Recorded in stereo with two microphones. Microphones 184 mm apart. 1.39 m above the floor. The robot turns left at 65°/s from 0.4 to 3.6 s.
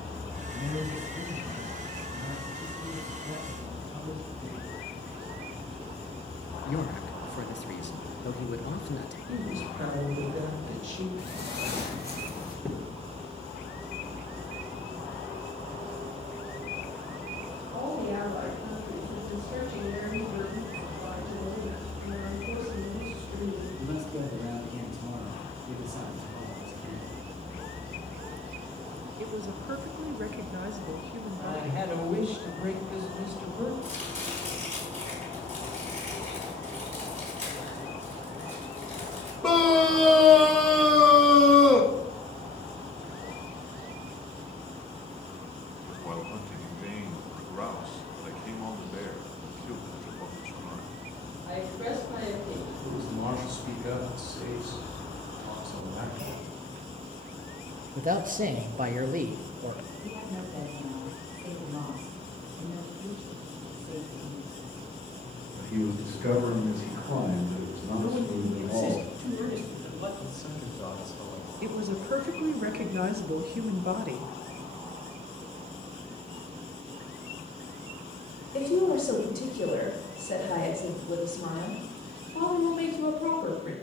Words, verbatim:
Yorick, for this reason, though he would often attain his power without achieving. All the Allied countries have been searching their new burdens to supply to the limit and are enforcing this stream. We must gather around again tomorrow. We decided to follow this camp. It was a perfectly recognizable human body. I had a wish to break this Mister Burke. While hunting in vain for grouse, I came on the bear and killed it above its crime. I expressed my opinion. Who was the marshal speak up and says, talks on the back? Without saying, by your leave, or... We have no beds now, save the moss, and no future, save the youth. He was discovering as he climbed that it was not smooth at all. It was a perfectly recognizable human body. If you are so particular, said Hyacinth with a smile, Father will make you a proper print.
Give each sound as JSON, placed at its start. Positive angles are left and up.
{"t": 0.5, "sound": "a man speaking", "azimuth_deg": 45, "distance_m": 4.0}
{"t": 6.7, "sound": "a man speaking", "side_deg": 65, "distance_m": 0.7}
{"t": 9.3, "sound": "a woman speaking", "side_deg": -85, "distance_m": 2.0}
{"t": 11.2, "sound": "footsteps", "side_deg": -60, "distance_m": 3.5}
{"t": 12.7, "sound": "a thud", "side_deg": -10, "distance_m": 3.0}
{"t": 17.7, "sound": "a woman speaking", "side_deg": -85, "distance_m": 2.5}
{"t": 23.8, "sound": "a man speaking", "side_deg": -30, "distance_m": 3.0}
{"t": 29.2, "sound": "a woman speaking", "side_deg": -70, "distance_m": 0.7}
{"t": 31.4, "sound": "a woman speaking", "side_deg": -5, "distance_m": 3.0}
{"t": 33.8, "sound": "chopping", "side_deg": -35, "distance_m": 3.0}
{"t": 39.4, "sound": "a scream", "side_deg": 0, "distance_m": 1.5}
{"t": 45.8, "sound": "a man speaking", "side_deg": 0, "distance_m": 1.1}
{"t": 51.5, "sound": "a woman speaking", "side_deg": -40, "distance_m": 4.0}
{"t": 52.8, "sound": "a man speaking", "side_deg": -70, "distance_m": 4.5}
{"t": 56.2, "sound": "a clunk", "side_deg": -60, "distance_m": 4.5}
{"t": 58.0, "sound": "a man speaking", "side_deg": -45, "distance_m": 0.6}
{"t": 60.0, "sound": "a woman speaking", "side_deg": -30, "distance_m": 4.5}
{"t": 65.5, "sound": "a man speaking", "side_deg": -85, "distance_m": 3.5}
{"t": 68.0, "sound": "a man speaking", "side_deg": -75, "distance_m": 2.5}
{"t": 70.2, "sound": "a man speaking", "side_deg": 20, "distance_m": 1.4}
{"t": 71.6, "sound": "a woman speaking", "side_deg": -55, "distance_m": 0.7}
{"t": 78.5, "sound": "a woman speaking", "side_deg": 50, "distance_m": 1.8}